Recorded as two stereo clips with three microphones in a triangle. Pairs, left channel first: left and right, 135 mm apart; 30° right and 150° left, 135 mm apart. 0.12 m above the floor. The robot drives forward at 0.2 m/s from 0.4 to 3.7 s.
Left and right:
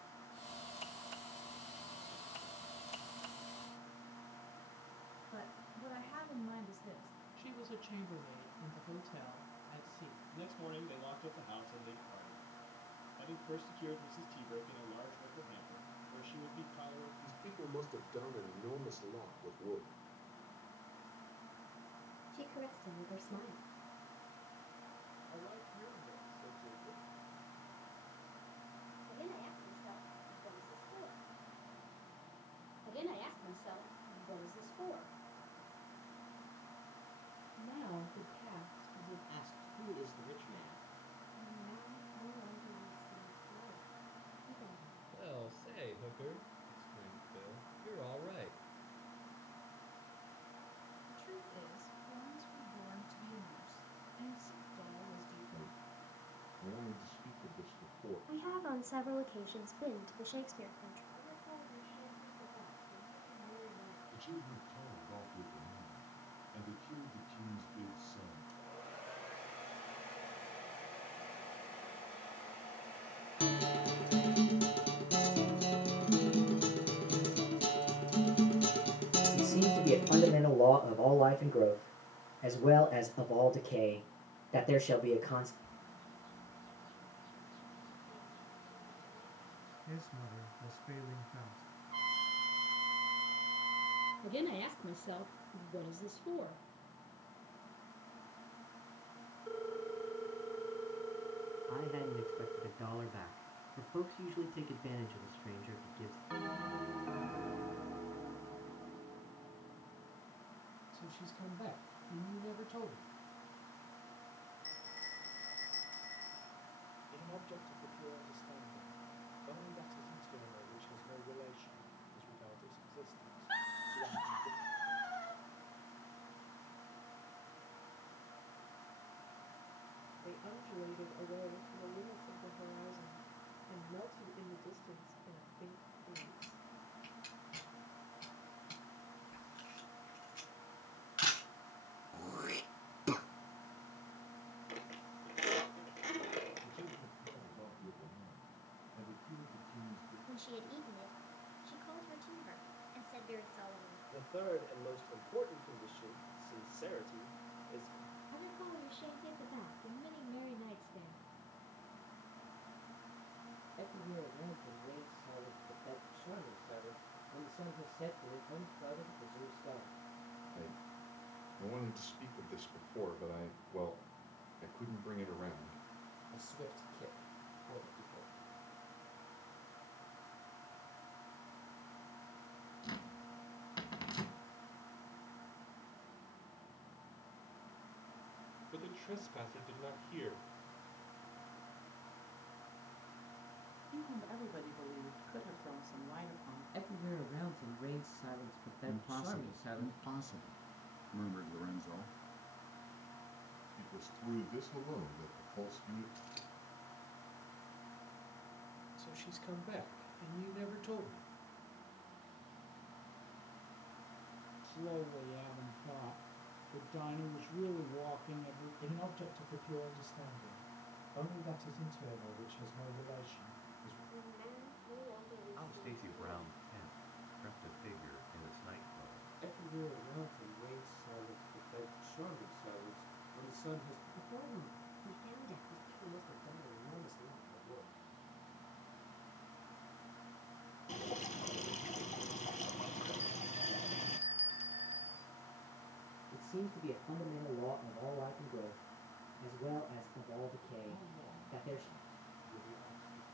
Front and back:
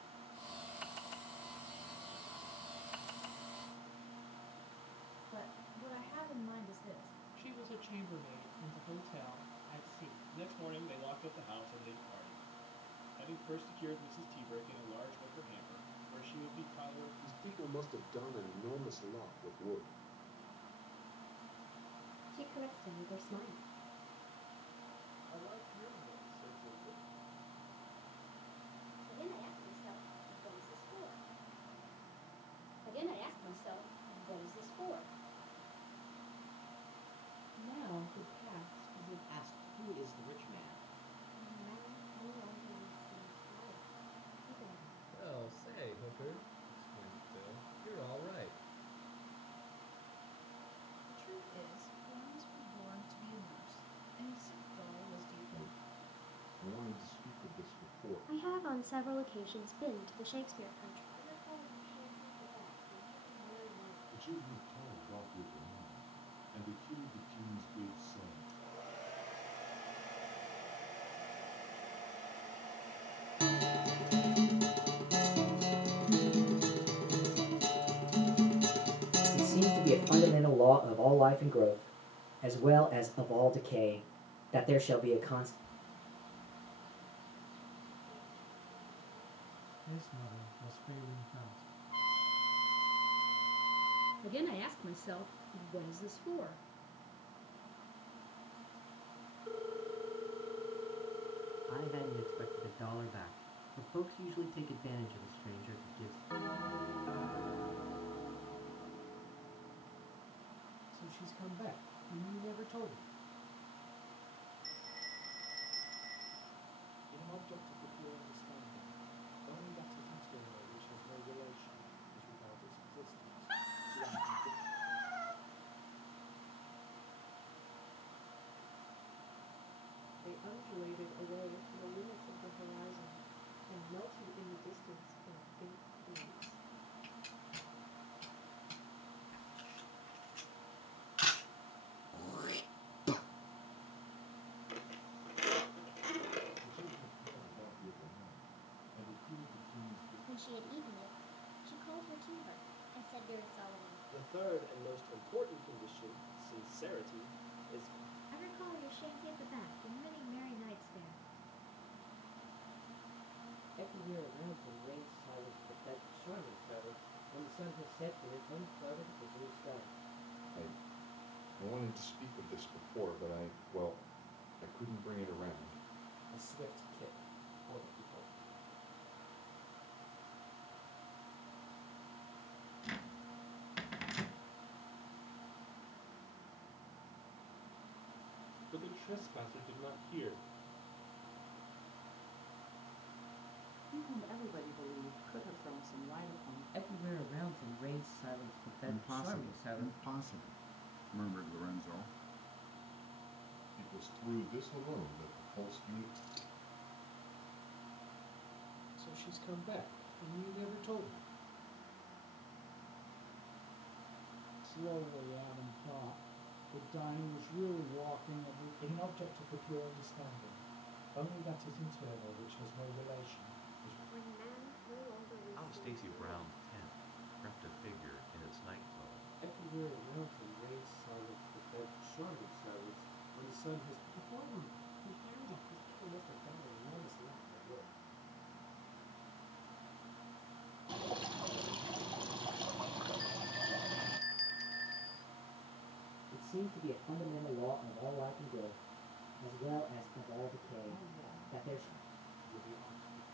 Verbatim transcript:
But what I have in mind is this. She was a chambermaid in the hotel at sea. Next morning, they locked up the house and they departed. Having first secured Missus Tebrick in a large wicker hamper, where she would be collared. These people must have done an enormous lot with wood. She caressed him with her smile. I like hearing it, said Jacob. But then I asked myself, what is this for? But then I asked myself, what is this for? Now the past is if asked, who is the rich man? And now no longer received life, either of them. Well, say, Hooker, exclaimed Phil, you're all right. The truth is, Holmes was born to be a nurse, and Sigthal was due. I wanted to speak of this before. I have on several occasions been to the Shakespeare country. I recall your champagne cravats were merry, merry nights. The children of Tom brought the upper hand, and they killed the king's big son. It seems to be a fundamental law of all life and growth, as well as of all decay, that there shall be a constant. His mother was failing fast. Again I asked myself, what is this for? I hadn't expected a dollar back, for folks usually take advantage of the stranger if he gives it. So she's come back, and you never told me. In an object of the pure understanding, only that is internal which has no relation, as regards its existence, to anything. They undulated away to the limits of the horizon, and melted in the distance in a faint haze. The children of Tom got the upper hand, and they killed the king's big... When she had eaten it, she called her to her, and said very solemnly, the third and most important condition, sincerity, is... I recall your champagne cravat and many merry nights there. Everywhere around him reigned silence, but that charming silence when the sun has set in an unclouded azure sky. I, I wanted to speak of this before, but I, well, I couldn't bring it around. A swift kick for the people. But the trespasser did not hear. He whom everybody believed could have thrown some light upon. Everywhere around him reigned silence, but that impossible, charming silence. Impossible, murmured Lorenzo. It was through this alone that the false eunuch... So she's come back, and you never told me. Slowly, Adam thought, but Dinah was really walking every... In an object of the pure understanding, only that is internal which has no relation. Is... When man no longer receives... Anastasia Brown's tent crept a figure in its nightclothes. Everywhere around him reigned silence, but that charming silence when the sun has... Before long, we found out these people must have done an enormous lot of work. It seems to be a fundamental law of all life and growth, as well as of all decay, how long that there will the offspring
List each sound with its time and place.
5.3 s a woman speaking: 145° left, 1.4 m
7.4 s a woman speaking: 140° left, 2.5 m
10.3 s a man speaking: 140° left, 2.5 m
17.2 s a man speaking: 155° right, 2.5 m
22.3 s a woman speaking: 130° left, 6 m
25.3 s a woman speaking: 135° left, 4 m
29.1 s a woman speaking: 120° left, 6.5 m
32.9 s a woman speaking: 145° left, 4.5 m
37.6 s a woman speaking: 120° left, 4 m
39.3 s a man speaking: 130° left, 2.5 m
41.4 s a woman speaking: 145° left, 1.4 m
45.1 s a man speaking: 35° right, 1.6 m
51.1 s a woman speaking: 135° left, 1.2 m
55.5 s a man speaking: 115° left, 3 m
58.3 s a woman speaking: 140° right, 1.2 m
61.1 s a woman speaking: 140° left, 4.5 m
64.1 s a man speaking: straight behind, 3.5 m
68.5 s a hair dryer: 170° left, 2.5 m
73.4 s a guitar: 120° left, 1.5 m
79.3 s a man speaking: 115° left, 5.5 m
85.6 s a bird: 135° left, 4.5 m
89.9 s a man speaking: 50° right, 1.3 m
91.9 s a trumpet: 60° right, 0.7 m
94.2 s a woman speaking: 110° left, 1.7 m
99.5 s a ringtone: 160° right, 0.6 m
101.7 s a man speaking: 60° right, 1.1 m
106.3 s a bell: 30° right, 0.7 m
110.9 s a man speaking: 140° left, 3.5 m
114.6 s a bell: 165° left, 1.0 m
117.1 s a man speaking: 175° right, 2.5 m
123.5 s laughter: 140° left, 1.3 m
130.2 s a woman speaking: 125° left, 5.5 m
136.2 s a camera shutter: 145° left, 6 m
142.1 s throat clearing: 40° right, 0.8 m
144.7 s a squeak: 115° left, 2 m
146.6 s a man speaking: 145° left, 4 m
150.3 s a woman speaking: 170° right, 1.8 m
154.1 s a man speaking: 170° left, 2.5 m
158.3 s a woman speaking: 110° left, 1.9 m
163.8 s a man speaking: 120° left, 6 m
170.6 s a man speaking: 170° left, 3 m
176.3 s a man speaking: 140° left, 3.5 m
182.8 s a cupboard door: 65° left, 0.5 m
188.7 s a man speaking: straight behind, 2 m
193.9 s a woman speaking: 160° right, 1.7 m
196.7 s a man speaking: 115° left, 1.1 m
198.9 s a man speaking: 90° left, 1.1 m
203.8 s a man speaking: 140° left, 2 m
206.2 s scissors: 170° right, 1.7 m
209.0 s a man speaking: straight behind, 2 m
214.6 s a woman speaking: 115° left, 2.5 m
218.8 s a man speaking: 145° left, 4 m
224.1 s a woman speaking: 130° right, 1.8 m
225.6 s a man speaking: 120° right, 1.2 m
229.4 s a man speaking: 130° left, 5 m
234.1 s a woman speaking: 130° left, 3.5 m
235.7 s a man speaking: 140° left, 3 m
240.9 s dripping: 100° left, 0.7 m
243.2 s a bell: 120° right, 1.1 m
246.3 s a man speaking: 120° left, 3 m
250.9 s a man speaking: 120° left, 6 m